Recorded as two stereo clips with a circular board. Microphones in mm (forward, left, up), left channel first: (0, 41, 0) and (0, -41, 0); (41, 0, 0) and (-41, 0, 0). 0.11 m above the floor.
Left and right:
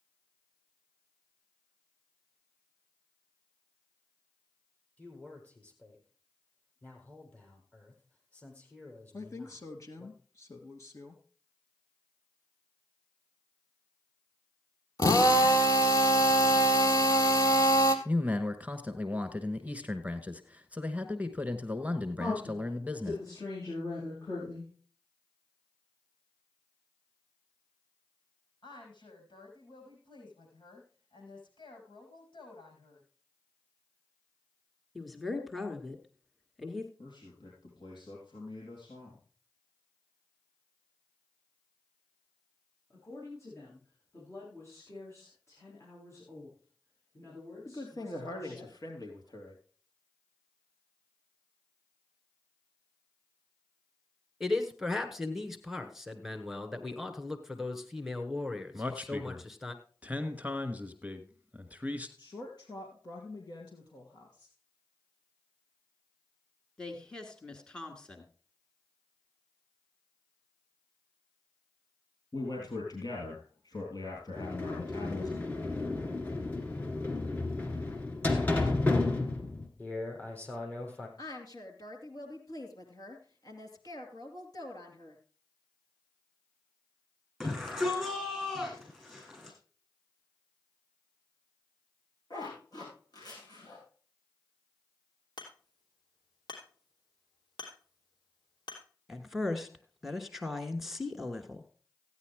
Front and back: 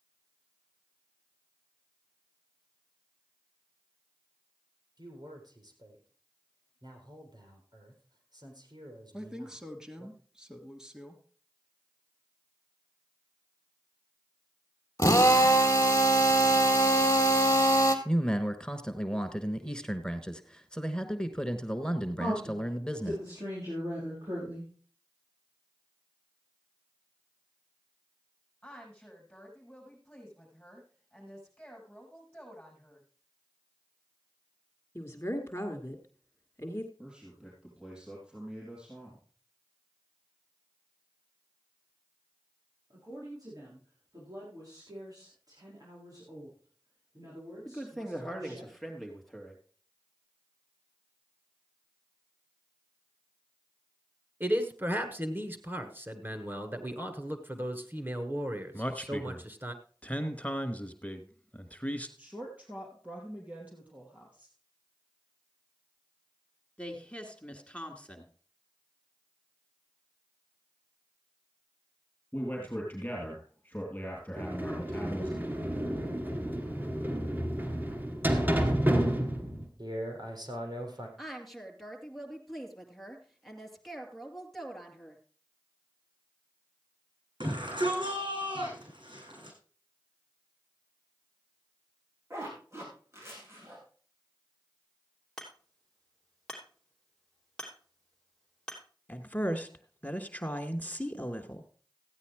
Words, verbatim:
Few words he spake. Now hold thou, earth, since heroes I think so, Jim, said Lucille. New men were constantly wanted in the eastern branches, so they had to be put into the London branch oh, to learn the business. Said the stranger rather curtly. I'm sure Dorothy will be pleased with her, and the Scarecrow will dote on her. He was very proud of it, and he... Mercer picked the place up for me this song. According to them, the blood was scarce ten hours old. In other words... It's a good thing the Harlings are friendly with her. It is perhaps in these parts, said Manuel, that we ought to look for those female warriors. Much so bigger. Much aston- Ten times as big, and three... A short trot brought him again to the toll house. They hissed Miss Thompson. We went to her together, shortly after having our tattles. Here I saw no fun. I'm sure Dorothy will be pleased with her, and the Scarecrow will dote on her. Come on! And first, let us try and see a little.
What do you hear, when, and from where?
5.0 s a man speaking: 160° left, 4 m
9.1 s a woman speaking: 100° left, 2 m
15.0 s a drill: 45° left, 1.3 m
18.1 s a man speaking: 60° right, 1.1 m
22.2 s a woman speaking: 135° left, 6.5 m
28.6 s a woman speaking: 80° left, 5.5 m
35.0 s a woman speaking: straight ahead, 1.2 m
37.0 s a man speaking: 100° left, 4.5 m
42.9 s a woman speaking: 140° left, 7 m
47.6 s a man speaking: 85° left, 2.5 m
54.4 s a man speaking: 170° right, 1.3 m
58.7 s a man speaking: 45° right, 1.2 m
62.2 s a woman speaking: 110° left, 2.5 m
66.8 s a woman speaking: 30° left, 1.6 m
72.3 s a man speaking: 65° left, 3 m
74.4 s a sliding door: 140° left, 2.0 m
79.8 s a man speaking: 160° left, 3.5 m
81.2 s a woman speaking: 85° left, 2.5 m
87.4 s a shout: 175° left, 7 m
92.3 s a zipper: 125° left, 5.5 m
95.4 s hammering: 80° left, 3 m
99.1 s a woman speaking: 10° right, 1.1 m